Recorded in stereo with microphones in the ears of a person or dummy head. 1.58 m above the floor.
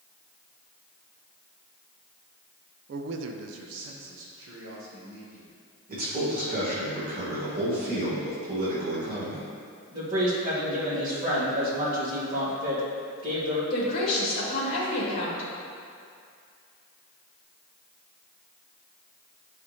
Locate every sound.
2.9 s a man speaking: 50° right (ahead or behind), 0.5 m; by 5.5 s 65° right (ahead or behind), 2 m
5.9 s a man speaking: 45° right (ahead or behind), 1.8 m
9.9 s a man speaking: 35° right (ahead or behind), 1.9 m
13.7 s a woman speaking: 45° left (ahead or behind), 1.5 m